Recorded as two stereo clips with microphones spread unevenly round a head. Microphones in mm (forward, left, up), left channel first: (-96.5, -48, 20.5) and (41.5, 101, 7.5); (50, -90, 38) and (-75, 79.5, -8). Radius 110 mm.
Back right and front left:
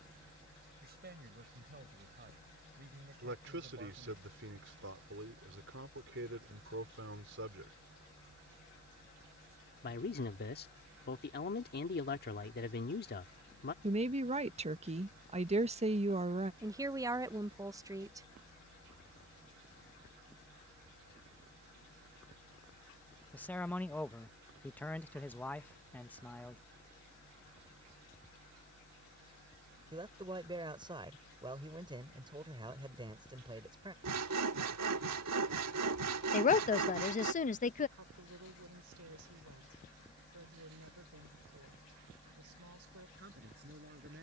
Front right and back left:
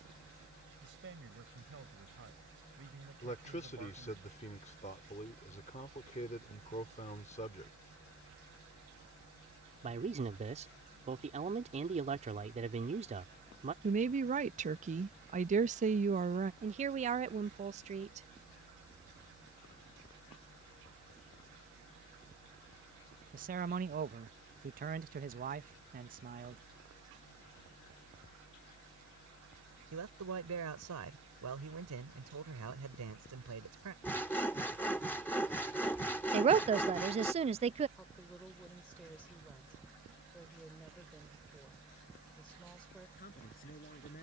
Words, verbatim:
Electricity, said the Phoenix thoughtfully, is a complicated and profound subject. By reason of this, both the element and the electrolyte that have been used up must... You may be right, Turkey. I dare say you are right. And here we are at Wimpole Street. The ceremony over, he turned to his wife and smiled. He left the white bear outside while he went in and told her how it had danced and played its pranks. They wrote those letters as soon as they could. Up the little wooden stairs he went, where he had never been before. The small school competence no longer mattered.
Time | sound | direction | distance
0.8 | a man speaking | 90° left | ?
3.2 | a man speaking | 10° left | ?
9.8 | a man speaking | 175° right | ?
13.8 | a woman speaking | 95° left | ?
16.6 | a woman speaking | 110° left | ?
23.3 | a man speaking | 145° left | ?
29.9 | a man speaking | 115° left | ?
34.0 | sawing | 30° left | ?
36.3 | a woman speaking | 175° left | ?
38.0 | a woman speaking | 35° left | ?
43.2 | a man speaking | straight ahead | ?